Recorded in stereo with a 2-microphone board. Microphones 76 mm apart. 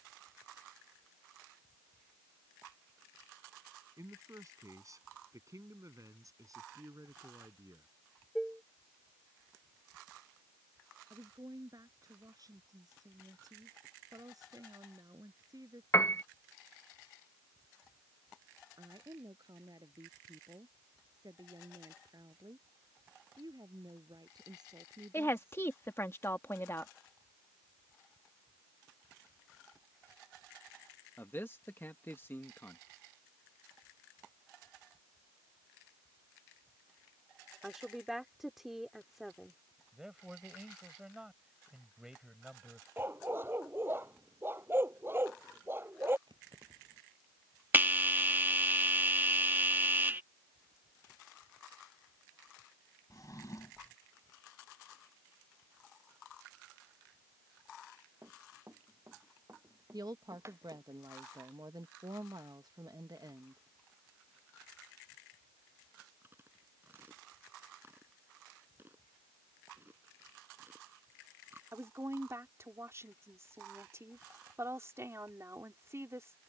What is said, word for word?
In the first case, the kingdom of ends is a theoretical idea. I was going back to Washington, Sir Nancy, but I'll stay on now and see this. I am no comrade of these people, said the young man proudly. You have no right to insult me. It has teeth, the French doll pointed out. Of this the captive seemed conscious. I shall be back to tea at seven. Therefore the angels are not in greater number. The old park of Brandon lies there, more than four miles from end to end. I was going back to Washington, Sir Nancy, but I'll stay on now and see this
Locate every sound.
4.0 s a man speaking: 45° right (ahead or behind); by 7.9 s 50° right (ahead or behind)
8.3 s dishes clattering: 5° right (ahead or behind)
11.1 s a woman speaking: 50° right (ahead or behind)
15.9 s a piano: 35° left (ahead or behind)
18.8 s a woman speaking: 60° right (ahead or behind)
25.1 s a woman speaking: 30° left (ahead or behind)
31.2 s a man speaking: 30° left (ahead or behind)
37.6 s a woman speaking: 5° right (ahead or behind)
39.9 s a man speaking: 10° right (ahead or behind)
43.0 s a dog barking: 30° right (ahead or behind)
46.3 s keys jangling: 90° right
47.7 s a bell: 25° right (ahead or behind)
53.1 s a drawer: 50° left (ahead or behind)
58.2 s running footsteps: 40° right (ahead or behind)
59.9 s a woman speaking: 60° right (ahead or behind)
66.2 s chewing: 30° right (ahead or behind)
71.7 s a woman speaking: 40° right (ahead or behind)